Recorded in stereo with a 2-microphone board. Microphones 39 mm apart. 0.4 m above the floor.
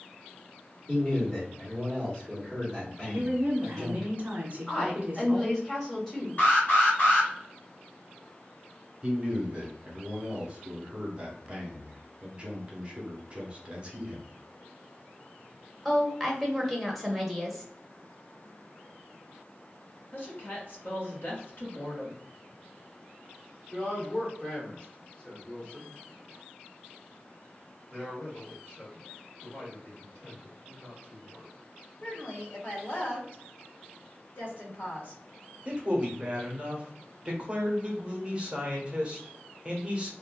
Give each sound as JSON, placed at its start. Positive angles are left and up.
{"t": 0.9, "sound": "a man speaking", "side_deg": 15, "distance_m": 1.4}
{"t": 3.1, "sound": "a woman speaking", "side_deg": -35, "distance_m": 1.0}
{"t": 4.7, "sound": "a woman speaking", "side_deg": 10, "distance_m": 1.6}
{"t": 6.4, "sound": "an alarm", "side_deg": 45, "distance_m": 1.6}
{"t": 9.0, "sound": "a man speaking", "side_deg": -25, "distance_m": 1.0}
{"t": 15.8, "sound": "a woman speaking", "side_deg": 0, "distance_m": 0.9}
{"t": 20.1, "sound": "a woman speaking", "side_deg": 45, "distance_m": 1.2}
{"t": 23.7, "sound": "a man speaking", "side_deg": 30, "distance_m": 1.2}
{"t": 27.9, "sound": "a man speaking", "side_deg": 25, "distance_m": 1.9}
{"t": 32.0, "sound": "a woman speaking", "side_deg": 45, "distance_m": 1.9}
{"t": 35.6, "sound": "a man speaking", "side_deg": -25, "distance_m": 1.0}